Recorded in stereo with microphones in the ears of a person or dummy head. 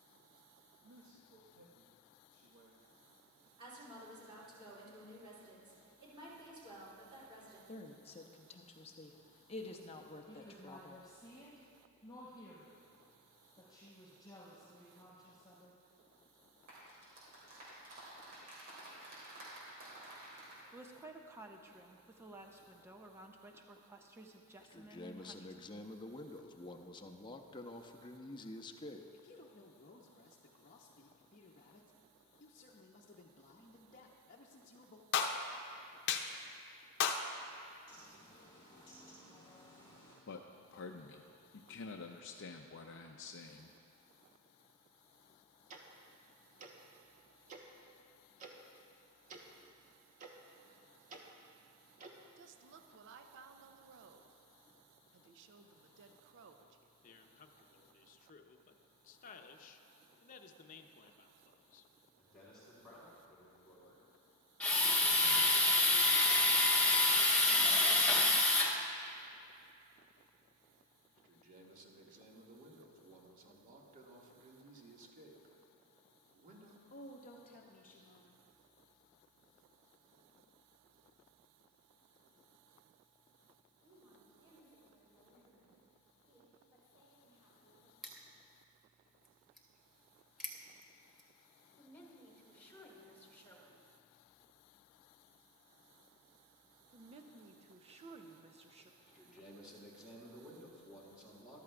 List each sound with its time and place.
0.8 s a man speaking: 80° right, 1.2 m
3.6 s a woman speaking: 25° right (ahead or behind), 3 m
7.7 s a woman speaking: 30° left (ahead or behind), 0.7 m
10.3 s a woman speaking: 25° left (ahead or behind), 4 m
16.7 s a clap: 50° right (ahead or behind), 3.5 m
20.7 s a woman speaking: 10° right (ahead or behind), 0.5 m
24.6 s a man speaking: 25° left (ahead or behind), 0.6 m
29.1 s a man speaking: 40° left (ahead or behind), 0.7 m
35.1 s a clap: 60° left (ahead or behind), 0.7 m
37.9 s a bird: 25° left (ahead or behind), 3 m
40.3 s a man speaking: 60° left (ahead or behind), 0.5 m
45.7 s ticking: 45° right (ahead or behind), 1.0 m
52.4 s a woman speaking: 60° right (ahead or behind), 0.5 m
57.0 s a man speaking: 45° left (ahead or behind), 0.7 m
62.2 s a man speaking: 5° left (ahead or behind), 3.5 m
64.6 s a drill: 5° left (ahead or behind), 1.2 m
71.1 s a man speaking: 45° right (ahead or behind), 1.7 m
76.9 s a woman speaking: 45° left (ahead or behind), 0.9 m
83.8 s a woman speaking: 15° right (ahead or behind), 3 m
88.0 s crushing: centre (ahead or behind), 0.9 m
91.8 s a woman speaking: 5° left (ahead or behind), 1.9 m
96.9 s a woman speaking: 25° right (ahead or behind), 0.6 m
99.0 s a man speaking: 5° right (ahead or behind), 1.2 m